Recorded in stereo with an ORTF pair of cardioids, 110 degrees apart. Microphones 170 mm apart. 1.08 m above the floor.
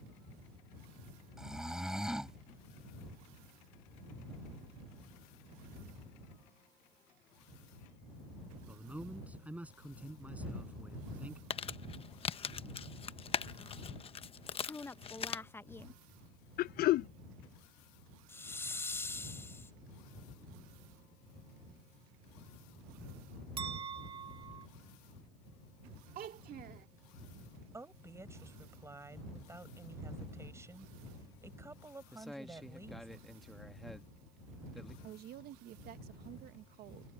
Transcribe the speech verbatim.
For the moment, I must content myself with thank you. I'm gonna laugh at you. Oh, Beatrice replied without any hesitation. A couple of hundred at least. Besides, she had got it into her head that I was yielding to the effects of hunger and cold.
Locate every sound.
1.4 s snoring: 5° right
8.7 s a man speaking: 10° right
11.5 s crumpling: 35° left
14.6 s a woman speaking: 15° left
16.6 s throat clearing: 65° left
18.3 s a hiss: 15° left
23.6 s a clink: 30° right
26.1 s a child speaking: 60° right
27.7 s a woman speaking: 15° right
32.1 s a man speaking: straight ahead
35.0 s a woman speaking: 70° right